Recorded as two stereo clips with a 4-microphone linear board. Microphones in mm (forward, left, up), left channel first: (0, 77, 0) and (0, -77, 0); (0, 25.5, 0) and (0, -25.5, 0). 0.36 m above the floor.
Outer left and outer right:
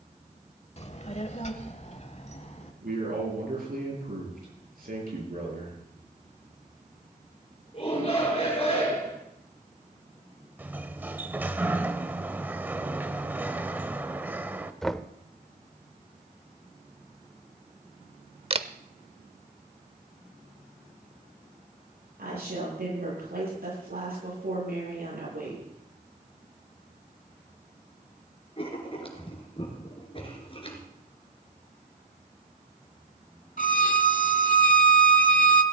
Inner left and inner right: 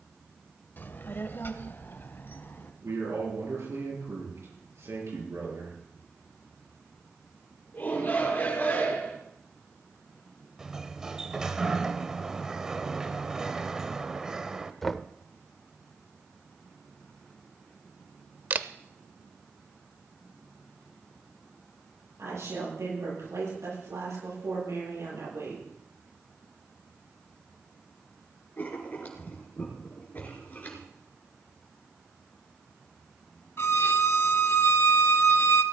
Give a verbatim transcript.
I don't know. We are all wonderfully improved. Thank you, brother. I shall then replace the flask before Mariana waits.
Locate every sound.
0.8 s a child speaking: 45° left (ahead or behind), 0.9 m
2.8 s a man speaking: 70° right (ahead or behind), 8 m
7.7 s a shout: 40° left (ahead or behind), 5.5 m
10.6 s a sliding door: 10° right (ahead or behind), 0.7 m
14.8 s knocking: centre (ahead or behind), 0.5 m
18.5 s a camera shutter: 40° right (ahead or behind), 0.6 m
22.2 s a woman speaking: 80° right, 9.5 m
28.6 s writing: 35° left (ahead or behind), 2.5 m
33.6 s a violin: 60° left (ahead or behind), 0.8 m